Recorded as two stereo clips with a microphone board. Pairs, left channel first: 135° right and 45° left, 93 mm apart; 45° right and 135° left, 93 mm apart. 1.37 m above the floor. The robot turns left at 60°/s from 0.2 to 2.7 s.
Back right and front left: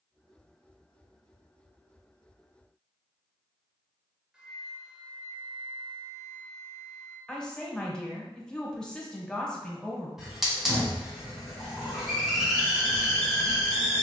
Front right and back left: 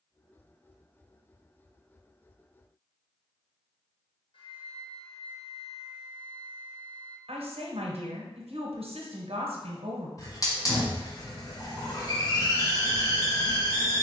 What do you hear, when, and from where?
4.3 s a flute: 40° right, 0.7 m
7.3 s a woman speaking: 140° left, 0.7 m
10.2 s a hiss: 40° right, 0.8 m